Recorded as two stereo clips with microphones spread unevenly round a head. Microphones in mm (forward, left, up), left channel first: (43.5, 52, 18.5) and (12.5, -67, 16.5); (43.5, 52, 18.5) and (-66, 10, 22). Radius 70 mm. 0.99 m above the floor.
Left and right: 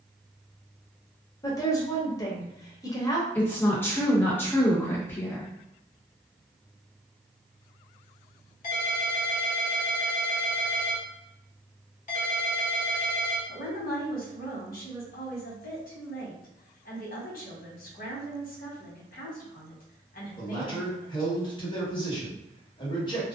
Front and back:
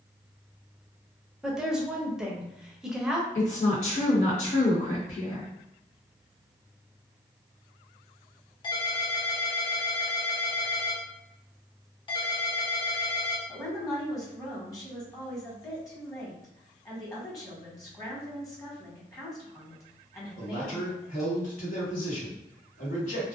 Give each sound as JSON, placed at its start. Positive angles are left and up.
{"t": 1.4, "sound": "a woman speaking", "azimuth_deg": 115, "distance_m": 0.7}
{"t": 3.4, "sound": "a woman speaking", "azimuth_deg": 0, "distance_m": 1.2}
{"t": 8.6, "sound": "a ringtone", "azimuth_deg": 65, "distance_m": 0.9}
{"t": 13.5, "sound": "a woman speaking", "azimuth_deg": 80, "distance_m": 1.2}
{"t": 20.4, "sound": "a man speaking", "azimuth_deg": 20, "distance_m": 1.4}